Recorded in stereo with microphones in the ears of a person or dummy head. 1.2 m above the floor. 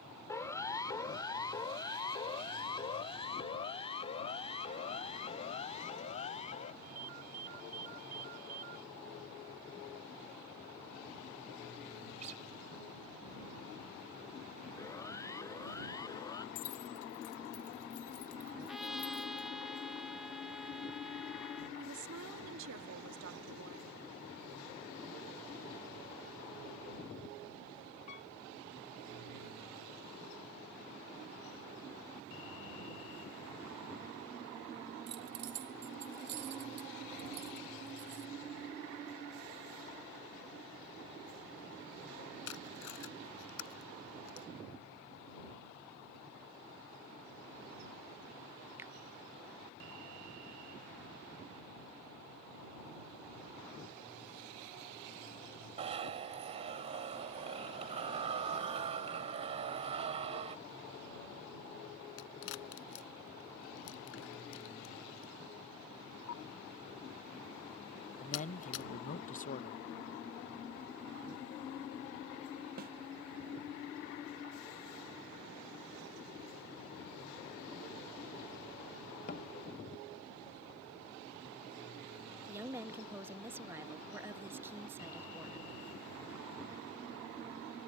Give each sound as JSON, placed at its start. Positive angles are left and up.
{"t": 0.3, "sound": "a siren", "side_deg": 20}
{"t": 6.8, "sound": "a ringtone", "side_deg": -45}
{"t": 12.2, "sound": "a guitar", "side_deg": -40}
{"t": 14.8, "sound": "a siren", "side_deg": 20}
{"t": 16.6, "sound": "keys jangling", "side_deg": 80}
{"t": 18.6, "sound": "a trumpet", "side_deg": -5}
{"t": 21.8, "sound": "a woman speaking", "side_deg": -70}
{"t": 28.1, "sound": "a piano", "side_deg": 35}
{"t": 35.1, "sound": "keys jangling", "side_deg": -65}
{"t": 42.5, "sound": "tape being pulled", "side_deg": 70}
{"t": 48.8, "sound": "a finger snap", "side_deg": -10}
{"t": 55.8, "sound": "a zipper", "side_deg": -25}
{"t": 62.2, "sound": "a crack", "side_deg": 70}
{"t": 68.2, "sound": "a man speaking", "side_deg": 40}
{"t": 72.8, "sound": "a snare drum", "side_deg": -45}
{"t": 79.3, "sound": "a door slam", "side_deg": 45}
{"t": 82.5, "sound": "a woman speaking", "side_deg": -15}